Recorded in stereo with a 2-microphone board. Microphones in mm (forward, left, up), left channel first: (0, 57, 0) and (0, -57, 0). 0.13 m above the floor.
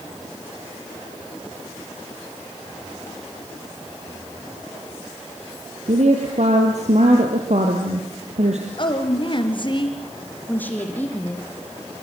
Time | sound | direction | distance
5.9 | a woman speaking | 65° right (ahead or behind) | 3.5 m
8.8 | a woman speaking | 40° left (ahead or behind) | 3 m
10.5 | a woman speaking | 15° left (ahead or behind) | 5 m